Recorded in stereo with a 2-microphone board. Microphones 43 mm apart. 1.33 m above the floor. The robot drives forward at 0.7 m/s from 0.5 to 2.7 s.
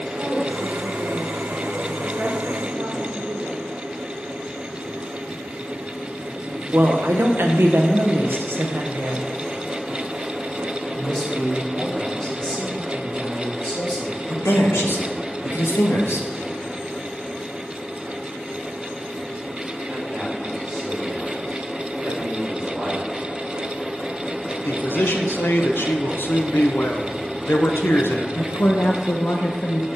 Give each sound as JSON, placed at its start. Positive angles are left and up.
{"t": 0.2, "sound": "a woman speaking", "side_deg": -15, "distance_m": 3.5}
{"t": 6.7, "sound": "a woman speaking", "side_deg": -60, "distance_m": 1.2}
{"t": 10.9, "sound": "a man speaking", "side_deg": 15, "distance_m": 2.0}
{"t": 14.3, "sound": "a man speaking", "side_deg": 80, "distance_m": 1.3}
{"t": 19.9, "sound": "a man speaking", "side_deg": -15, "distance_m": 4.5}
{"t": 24.6, "sound": "a man speaking", "side_deg": 55, "distance_m": 0.8}
{"t": 28.4, "sound": "a woman speaking", "side_deg": 50, "distance_m": 0.7}